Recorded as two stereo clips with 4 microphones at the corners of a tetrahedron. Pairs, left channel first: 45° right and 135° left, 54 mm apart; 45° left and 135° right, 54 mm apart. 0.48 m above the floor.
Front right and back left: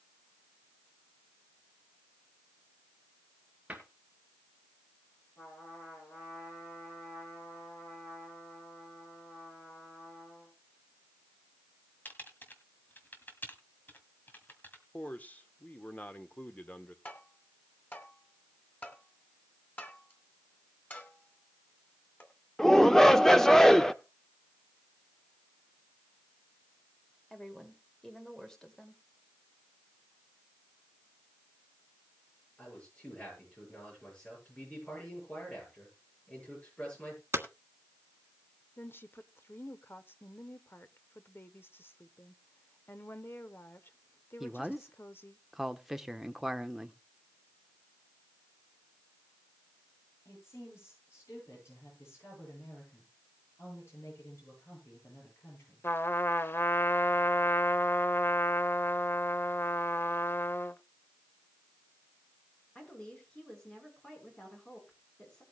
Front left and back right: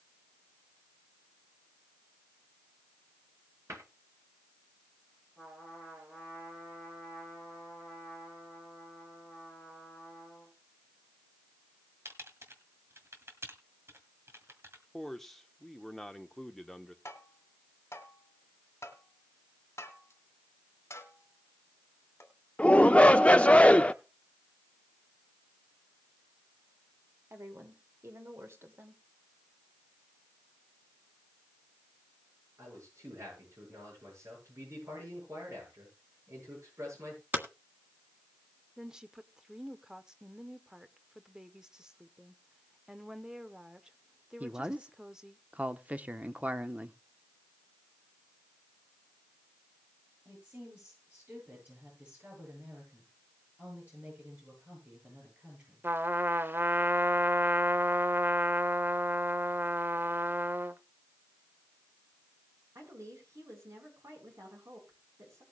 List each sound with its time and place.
3.7 s a cupboard door: 160° right, 2.5 m
5.4 s a trumpet: 70° right, 8 m
12.1 s typing on a keyboard: 100° right, 1.7 m
14.9 s a man speaking: 35° right, 1.0 m
17.1 s tapping: 10° left, 2.5 m
22.6 s a shout: 20° left, 0.7 m
27.3 s a woman speaking: 120° right, 2 m
32.6 s a man speaking: 105° right, 8 m
37.3 s hammering: 170° left, 1.6 m
38.8 s a woman speaking: 60° right, 1.0 m
44.4 s a man speaking: 145° right, 0.7 m
50.2 s a woman speaking: 80° right, 9 m
55.8 s a trumpet: 85° right, 0.6 m
62.8 s a woman speaking: 115° right, 5.5 m